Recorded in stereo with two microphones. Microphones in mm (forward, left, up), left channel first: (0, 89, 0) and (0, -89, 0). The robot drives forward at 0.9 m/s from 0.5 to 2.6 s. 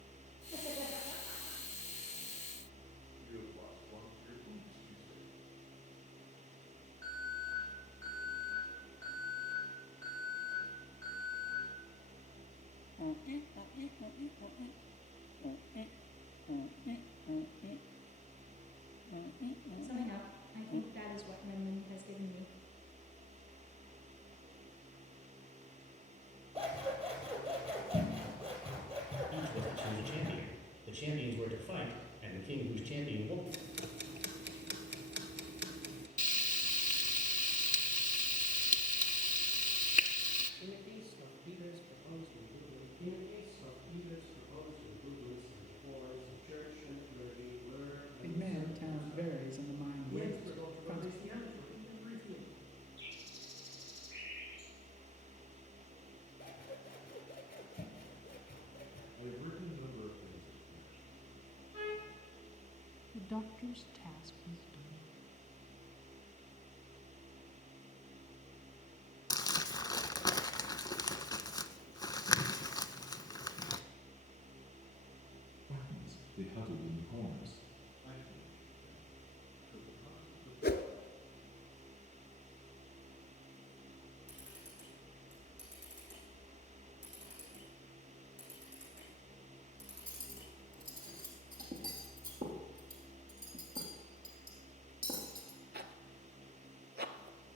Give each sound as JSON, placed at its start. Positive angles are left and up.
{"t": 0.4, "sound": "laughter", "side_deg": -30, "distance_m": 5.5}
{"t": 3.2, "sound": "a man speaking", "side_deg": -60, "distance_m": 8.5}
{"t": 7.0, "sound": "an alarm", "side_deg": -75, "distance_m": 4.0}
{"t": 13.0, "sound": "a squeak", "side_deg": 55, "distance_m": 0.6}
{"t": 19.8, "sound": "a woman speaking", "side_deg": -70, "distance_m": 3.5}
{"t": 26.6, "sound": "scissors", "side_deg": -35, "distance_m": 3.5}
{"t": 29.3, "sound": "a man speaking", "side_deg": -40, "distance_m": 5.0}
{"t": 33.5, "sound": "ticking", "side_deg": -75, "distance_m": 1.1}
{"t": 36.2, "sound": "frying", "side_deg": 45, "distance_m": 0.7}
{"t": 40.6, "sound": "a man speaking", "side_deg": -60, "distance_m": 3.0}
{"t": 43.0, "sound": "a man speaking", "side_deg": -40, "distance_m": 7.5}
{"t": 48.2, "sound": "a man speaking", "side_deg": -50, "distance_m": 3.0}
{"t": 50.1, "sound": "a man speaking", "side_deg": -55, "distance_m": 8.0}
{"t": 53.0, "sound": "a bird", "side_deg": -75, "distance_m": 5.5}
{"t": 56.4, "sound": "scissors", "side_deg": 55, "distance_m": 1.7}
{"t": 59.2, "sound": "a man speaking", "side_deg": -45, "distance_m": 2.0}
{"t": 61.7, "sound": "a trumpet", "side_deg": -35, "distance_m": 7.0}
{"t": 63.1, "sound": "a woman speaking", "side_deg": 5, "distance_m": 1.1}
{"t": 69.3, "sound": "crumpling", "side_deg": 20, "distance_m": 0.5}
{"t": 75.7, "sound": "a man speaking", "side_deg": -65, "distance_m": 2.5}
{"t": 78.0, "sound": "a man speaking", "side_deg": 5, "distance_m": 6.5}
{"t": 80.6, "sound": "a whoosh", "side_deg": 65, "distance_m": 0.8}
{"t": 84.3, "sound": "a camera shutter", "side_deg": -70, "distance_m": 8.0}
{"t": 90.1, "sound": "cutlery clinking", "side_deg": -55, "distance_m": 3.5}
{"t": 95.7, "sound": "a zipper", "side_deg": -65, "distance_m": 0.8}